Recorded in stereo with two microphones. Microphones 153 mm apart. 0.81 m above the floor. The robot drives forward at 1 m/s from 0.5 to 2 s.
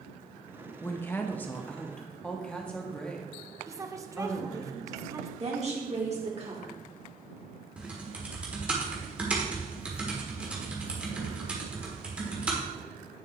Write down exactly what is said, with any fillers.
When candles are out, all cats are grey. You suffer dreadfully from this cat. Then she raised the cover.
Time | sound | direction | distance
0.8 | a woman speaking | 15° left (ahead or behind) | 0.6 m
3.7 | a woman speaking | 20° right (ahead or behind) | 0.7 m
5.4 | a woman speaking | 45° right (ahead or behind) | 1.8 m
7.8 | typing on a keyboard | 10° right (ahead or behind) | 1.5 m